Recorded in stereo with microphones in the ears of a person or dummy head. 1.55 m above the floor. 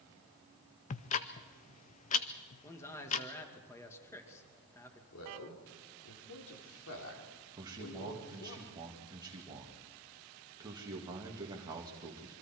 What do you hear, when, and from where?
0.9 s ticking: 45° left (ahead or behind), 0.6 m
2.6 s a man speaking: 15° left (ahead or behind), 2.5 m
5.1 s a man speaking: 80° left, 3.5 m
7.6 s a man speaking: 15° right (ahead or behind), 2.5 m